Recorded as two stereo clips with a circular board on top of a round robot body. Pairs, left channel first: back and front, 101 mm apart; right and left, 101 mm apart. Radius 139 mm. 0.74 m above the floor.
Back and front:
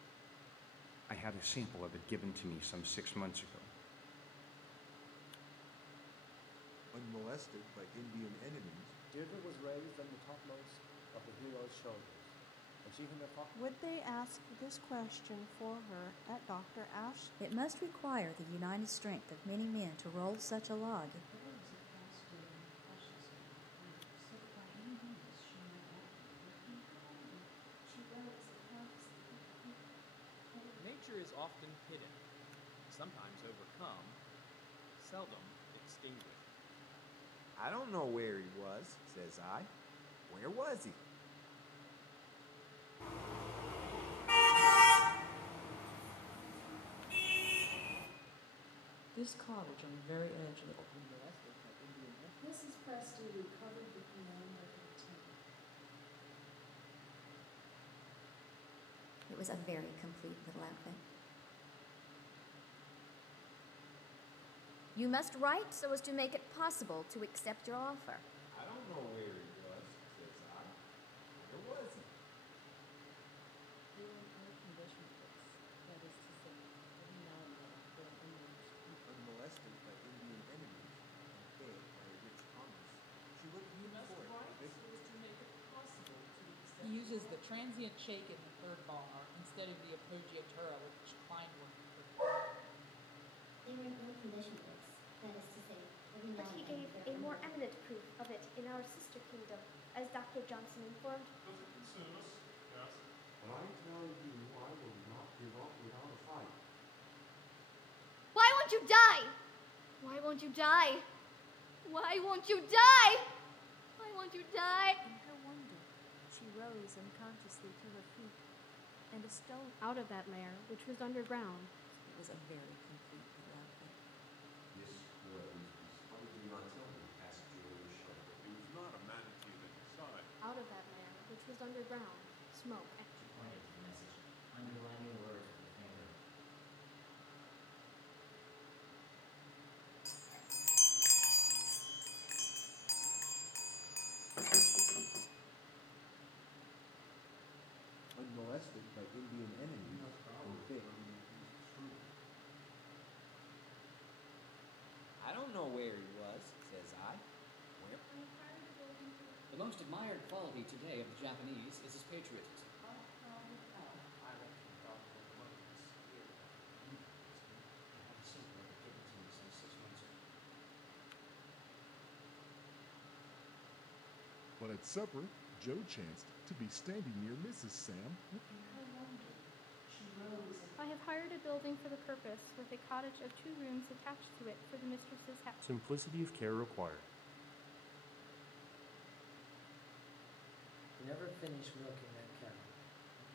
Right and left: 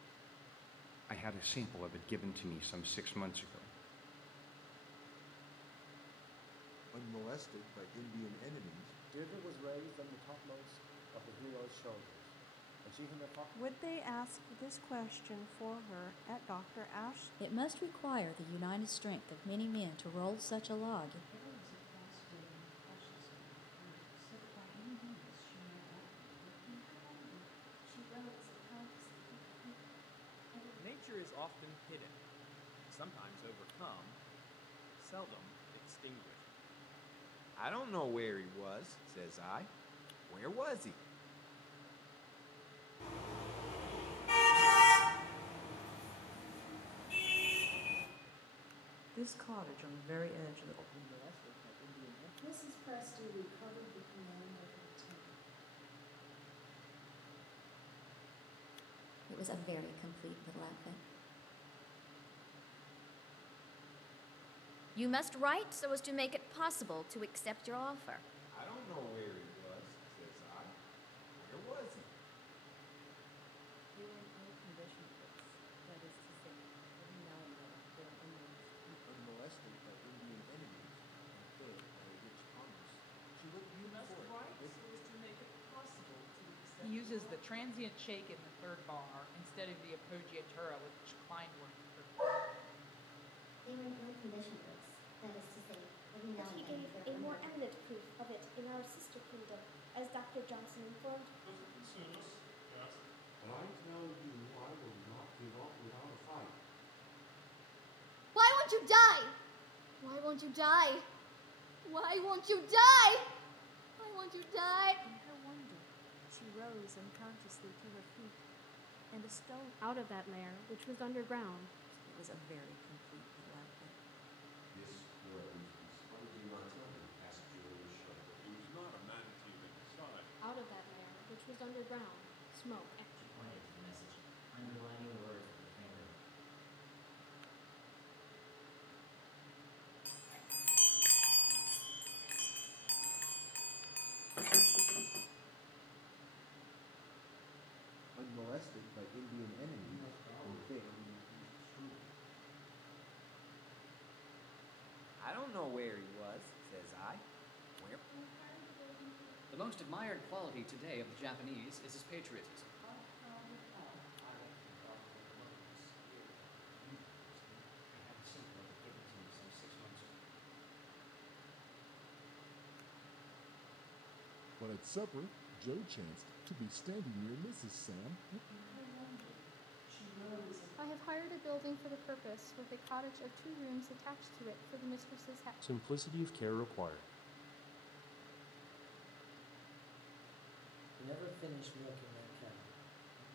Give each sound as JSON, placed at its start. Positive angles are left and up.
{"t": 1.1, "sound": "a man speaking", "azimuth_deg": -145, "distance_m": 0.9}
{"t": 6.9, "sound": "a man speaking", "azimuth_deg": -50, "distance_m": 1.1}
{"t": 9.1, "sound": "a man speaking", "azimuth_deg": 135, "distance_m": 1.2}
{"t": 13.6, "sound": "a woman speaking", "azimuth_deg": -145, "distance_m": 0.6}
{"t": 17.4, "sound": "a woman speaking", "azimuth_deg": -55, "distance_m": 0.6}
{"t": 21.3, "sound": "a woman speaking", "azimuth_deg": -30, "distance_m": 6.0}
{"t": 26.6, "sound": "a woman speaking", "azimuth_deg": -10, "distance_m": 5.0}
{"t": 30.8, "sound": "a man speaking", "azimuth_deg": -145, "distance_m": 0.8}
{"t": 37.6, "sound": "a man speaking", "azimuth_deg": -10, "distance_m": 0.8}
{"t": 43.0, "sound": "a car horn", "azimuth_deg": -105, "distance_m": 3.5}
{"t": 49.1, "sound": "a woman speaking", "azimuth_deg": 155, "distance_m": 1.5}
{"t": 50.9, "sound": "a man speaking", "azimuth_deg": 40, "distance_m": 1.2}
{"t": 52.4, "sound": "a woman speaking", "azimuth_deg": 45, "distance_m": 3.0}
{"t": 59.3, "sound": "a woman speaking", "azimuth_deg": -125, "distance_m": 1.4}
{"t": 65.0, "sound": "a woman speaking", "azimuth_deg": 180, "distance_m": 0.7}
{"t": 68.5, "sound": "a man speaking", "azimuth_deg": -145, "distance_m": 4.0}
{"t": 74.0, "sound": "a woman speaking", "azimuth_deg": 160, "distance_m": 1.5}
{"t": 79.0, "sound": "a man speaking", "azimuth_deg": -55, "distance_m": 1.3}
{"t": 83.7, "sound": "a woman speaking", "azimuth_deg": -145, "distance_m": 4.0}
{"t": 86.8, "sound": "a woman speaking", "azimuth_deg": -10, "distance_m": 1.1}
{"t": 92.2, "sound": "a dog barking", "azimuth_deg": 15, "distance_m": 9.0}
{"t": 93.7, "sound": "a woman speaking", "azimuth_deg": -25, "distance_m": 3.5}
{"t": 96.4, "sound": "a woman speaking", "azimuth_deg": 100, "distance_m": 1.8}
{"t": 101.4, "sound": "a man speaking", "azimuth_deg": 50, "distance_m": 6.0}
{"t": 103.4, "sound": "a man speaking", "azimuth_deg": -55, "distance_m": 4.0}
{"t": 108.4, "sound": "a shout", "azimuth_deg": 105, "distance_m": 0.6}
{"t": 115.0, "sound": "a woman speaking", "azimuth_deg": 130, "distance_m": 0.8}
{"t": 119.8, "sound": "a woman speaking", "azimuth_deg": 130, "distance_m": 0.6}
{"t": 122.1, "sound": "a woman speaking", "azimuth_deg": 155, "distance_m": 1.1}
{"t": 124.7, "sound": "a man speaking", "azimuth_deg": 30, "distance_m": 8.0}
{"t": 126.1, "sound": "a man speaking", "azimuth_deg": 65, "distance_m": 8.0}
{"t": 128.4, "sound": "a man speaking", "azimuth_deg": -120, "distance_m": 2.0}
{"t": 130.4, "sound": "a woman speaking", "azimuth_deg": -55, "distance_m": 1.4}
{"t": 133.2, "sound": "a man speaking", "azimuth_deg": 30, "distance_m": 9.5}
{"t": 140.1, "sound": "a chime", "azimuth_deg": -145, "distance_m": 0.8}
{"t": 148.2, "sound": "a man speaking", "azimuth_deg": 140, "distance_m": 1.3}
{"t": 149.8, "sound": "a man speaking", "azimuth_deg": -65, "distance_m": 4.0}
{"t": 155.2, "sound": "a man speaking", "azimuth_deg": 160, "distance_m": 1.1}
{"t": 158.1, "sound": "a woman speaking", "azimuth_deg": -100, "distance_m": 3.5}
{"t": 159.5, "sound": "a man speaking", "azimuth_deg": -5, "distance_m": 1.7}
{"t": 162.8, "sound": "a woman speaking", "azimuth_deg": 45, "distance_m": 2.0}
{"t": 164.2, "sound": "a man speaking", "azimuth_deg": 115, "distance_m": 3.0}
{"t": 167.9, "sound": "a man speaking", "azimuth_deg": -15, "distance_m": 5.0}
{"t": 174.6, "sound": "a man speaking", "azimuth_deg": 80, "distance_m": 0.5}
{"t": 178.5, "sound": "a woman speaking", "azimuth_deg": 80, "distance_m": 4.0}
{"t": 180.8, "sound": "a woman speaking", "azimuth_deg": 115, "distance_m": 0.9}
{"t": 185.6, "sound": "a man speaking", "azimuth_deg": -60, "distance_m": 0.7}
{"t": 191.0, "sound": "a man speaking", "azimuth_deg": 100, "distance_m": 2.5}